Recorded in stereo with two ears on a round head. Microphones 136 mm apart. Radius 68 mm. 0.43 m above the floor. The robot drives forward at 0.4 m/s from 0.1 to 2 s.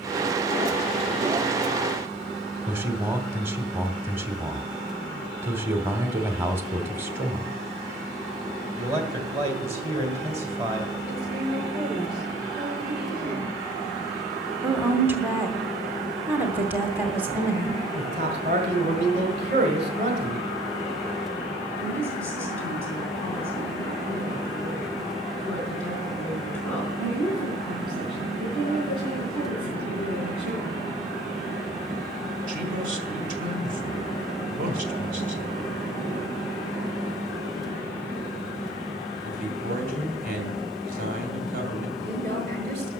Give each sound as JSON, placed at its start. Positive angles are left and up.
{"t": 2.7, "sound": "a man speaking", "side_deg": -15, "distance_m": 0.9}
{"t": 8.8, "sound": "a man speaking", "side_deg": -45, "distance_m": 2.0}
{"t": 11.1, "sound": "a woman speaking", "side_deg": -70, "distance_m": 7.5}
{"t": 14.6, "sound": "a woman speaking", "side_deg": -15, "distance_m": 0.9}
{"t": 17.9, "sound": "a man speaking", "side_deg": -50, "distance_m": 1.7}
{"t": 21.8, "sound": "a woman speaking", "side_deg": 10, "distance_m": 5.5}
{"t": 27.0, "sound": "a woman speaking", "side_deg": -35, "distance_m": 3.0}
{"t": 32.5, "sound": "a man speaking", "side_deg": -55, "distance_m": 1.7}
{"t": 39.2, "sound": "a man speaking", "side_deg": -65, "distance_m": 3.0}
{"t": 42.0, "sound": "a woman speaking", "side_deg": -60, "distance_m": 7.5}